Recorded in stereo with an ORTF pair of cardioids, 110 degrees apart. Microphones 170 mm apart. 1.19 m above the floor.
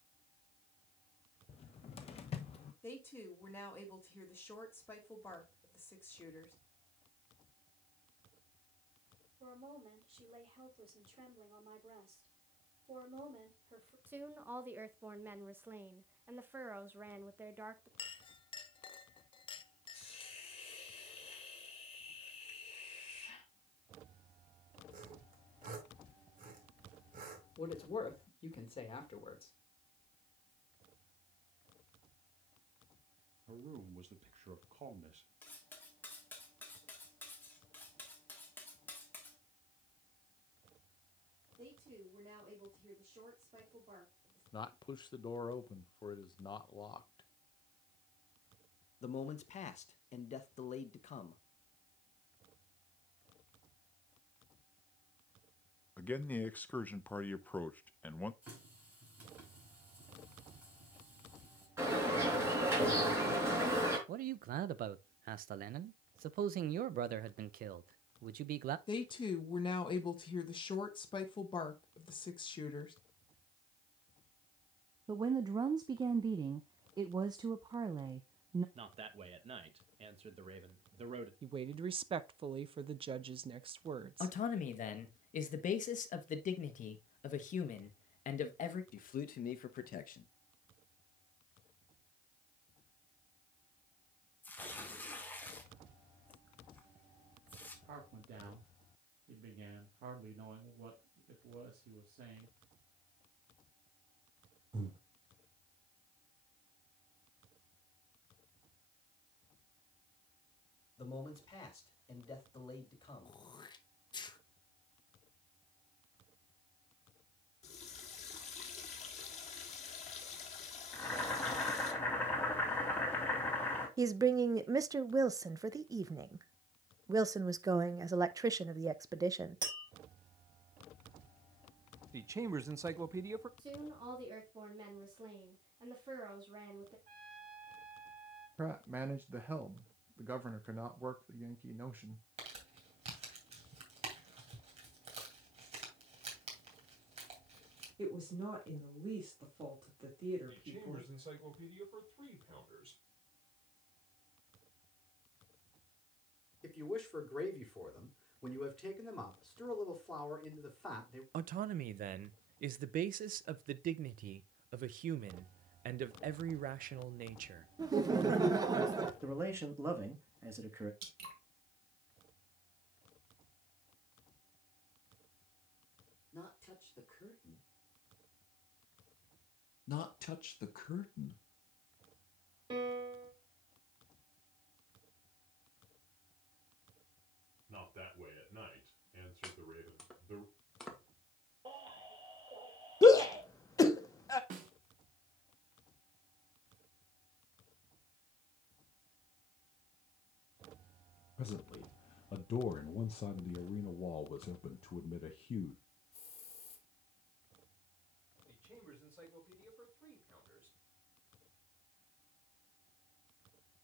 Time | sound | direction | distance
1.5 | a cupboard door | 35° left | 1.1 m
2.8 | a woman speaking | 15° left | 2.5 m
9.4 | a woman speaking | 35° right | 3.5 m
14.1 | a woman speaking | 10° right | 0.9 m
18.0 | a clink | 30° left | 0.5 m
19.9 | a hiss | 35° left | 2 m
24.9 | sawing | 55° right | 2.5 m
27.6 | a man speaking | 35° left | 1.9 m
33.5 | a man speaking | 40° right | 1.2 m
35.4 | cutlery clinking | 10° left | 1.8 m
41.6 | a woman speaking | 35° right | 3 m
44.5 | a man speaking | 25° left | 0.7 m
49.0 | a man speaking | 45° left | 0.9 m
56.0 | a man speaking | 10° left | 0.6 m
58.4 | a running tap | 10° right | 5 m
61.8 | a bird | 15° right | 4.5 m
64.1 | a man speaking | 60° right | 0.5 m
68.9 | a woman speaking | 30° left | 1.0 m
75.1 | a woman speaking | 25° right | 0.5 m
78.8 | a man speaking | 35° right | 1.0 m
81.4 | a woman speaking | 30° right | 0.6 m
84.2 | a man speaking | 50° left | 1.2 m
88.9 | a man speaking | 55° left | 1.0 m
94.4 | tearing paper | 10° left | 1.3 m
97.8 | a man speaking | 70° right | 1.7 m
104.7 | breathing | 30° right | 1.8 m
111.0 | a man speaking | 20° left | 2.5 m
113.2 | throat clearing | 25° left | 0.8 m
117.6 | a running tap | 45° left | 1.6 m
120.9 | boiling | 10° left | 2.5 m
124.0 | a woman speaking | 20° right | 0.6 m
129.6 | tapping | 25° right | 5.5 m
132.1 | a man speaking | 20° right | 0.5 m
133.6 | a woman speaking | 25° right | 2.5 m
137.1 | a trumpet | 60° right | 1.8 m
138.6 | a man speaking | 10° right | 0.6 m
142.4 | crumpling | 40° right | 3 m
148.0 | a woman speaking | 30° right | 2.5 m
150.5 | a man speaking | 35° right | 4 m
156.6 | a man speaking | 5° left | 3.5 m
161.3 | a man speaking | 55° right | 0.5 m
167.8 | laughter | 20° right | 0.6 m
169.2 | a man speaking | 15° right | 1.6 m
171.0 | dripping | 65° right | 2.5 m
176.3 | a woman speaking | 15° left | 2.5 m
179.9 | a woman speaking | 60° left | 0.9 m
182.7 | a piano | 25° right | 2.5 m
187.7 | a man speaking | 45° right | 4 m
189.4 | chopping | 5° left | 1.9 m
191.7 | a baby crying | 30° right | 2.5 m
193.0 | a shout | 20° left | 1.1 m
194.5 | a snare drum | 55° right | 1.5 m
201.4 | a man speaking | 35° left | 0.8 m
206.1 | a hiss | 35° left | 1.5 m
208.5 | a man speaking | 10° right | 5.5 m